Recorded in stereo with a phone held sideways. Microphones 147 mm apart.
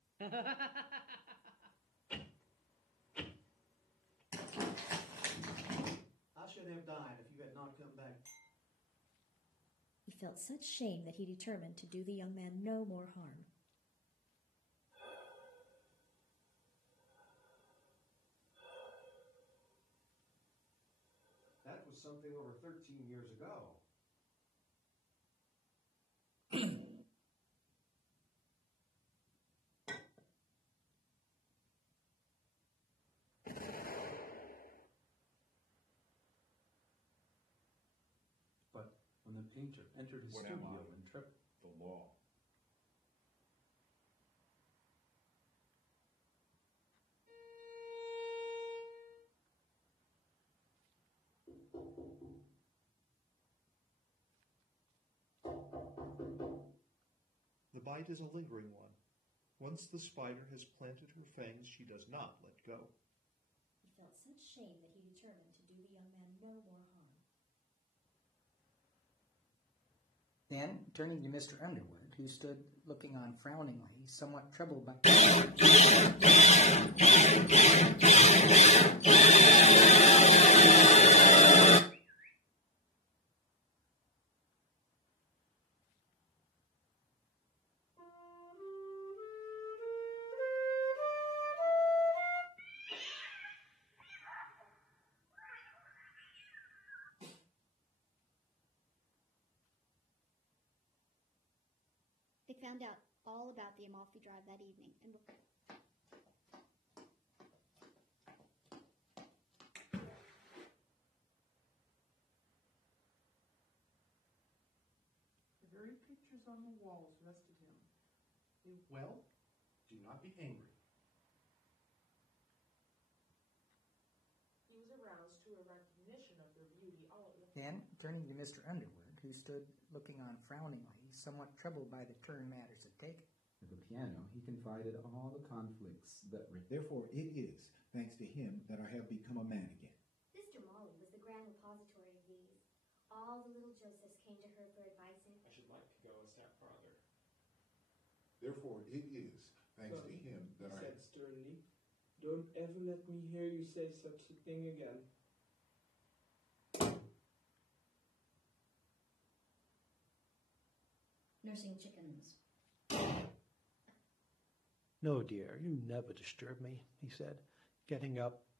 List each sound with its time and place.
0.2 s laughter: 70° right (ahead or behind), 0.5 m; by 1.8 s 80° right, 1.6 m
2.1 s a whoosh: 5° left (ahead or behind), 1.4 m
4.3 s crumpling: 20° right (ahead or behind), 3 m
6.3 s a man speaking: 25° right (ahead or behind), 5 m
8.2 s a clink: 20° right (ahead or behind), 3.5 m
10.1 s a woman speaking: 65° left (ahead or behind), 0.9 m
14.9 s breathing: 5° right (ahead or behind), 5.5 m
21.6 s a man speaking: 15° left (ahead or behind), 3.5 m
26.5 s throat clearing: 40° right (ahead or behind), 0.5 m
29.9 s a clink: 5° right (ahead or behind), 1.4 m
33.5 s an explosion: 85° left, 0.7 m
38.7 s a man speaking: 30° right (ahead or behind), 2 m
40.3 s a man speaking: 65° right (ahead or behind), 1.6 m
47.3 s a violin: 70° right (ahead or behind), 4 m
51.5 s knocking: 30° left (ahead or behind), 3.5 m
57.7 s a man speaking: 65° right (ahead or behind), 0.9 m
63.8 s a woman speaking: 55° right (ahead or behind), 2 m
70.5 s a man speaking: 25° left (ahead or behind), 1.2 m
75.0 s a drill: 50° left (ahead or behind), 0.6 m
81.9 s a bird: centre (ahead or behind), 3 m
88.0 s a flute: 25° left (ahead or behind), 5 m
92.6 s a cat meowing: centre (ahead or behind), 0.9 m
97.2 s a snare drum: 35° right (ahead or behind), 4 m
102.5 s a woman speaking: 55° right (ahead or behind), 0.7 m
105.3 s running footsteps: centre (ahead or behind), 5 m
109.8 s a splash: centre (ahead or behind), 4.5 m
115.6 s a woman speaking: 15° right (ahead or behind), 5 m
118.9 s a man speaking: 10° right (ahead or behind), 3.5 m
124.7 s a woman speaking: 20° right (ahead or behind), 5.5 m
127.5 s a man speaking: 20° left (ahead or behind), 1.0 m
133.6 s a man speaking: 5° right (ahead or behind), 1.4 m
136.7 s a man speaking: 60° left (ahead or behind), 0.9 m
140.3 s a woman speaking: 15° right (ahead or behind), 5.5 m
145.4 s a man speaking: 65° right (ahead or behind), 3 m
148.4 s a man speaking: centre (ahead or behind), 4.5 m
149.9 s a woman speaking: 55° right (ahead or behind), 4 m
156.7 s a door slam: 40° left (ahead or behind), 1.2 m
161.4 s a woman speaking: 80° right, 2.5 m
162.9 s an explosion: 50° left (ahead or behind), 2.5 m
165.0 s a man speaking: 5° left (ahead or behind), 0.6 m